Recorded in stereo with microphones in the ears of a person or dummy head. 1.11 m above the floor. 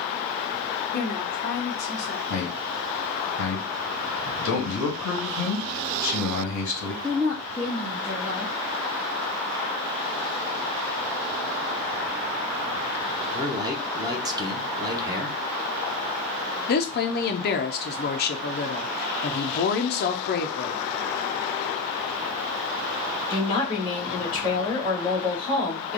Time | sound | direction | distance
0.9 | a woman speaking | 50° left (ahead or behind) | 1.1 m
2.3 | a man speaking | 65° left (ahead or behind) | 1.7 m
7.0 | a woman speaking | 5° right (ahead or behind) | 0.6 m
13.3 | a man speaking | 25° right (ahead or behind) | 0.7 m
16.7 | a woman speaking | 45° left (ahead or behind) | 0.6 m
23.3 | a woman speaking | 25° left (ahead or behind) | 1.8 m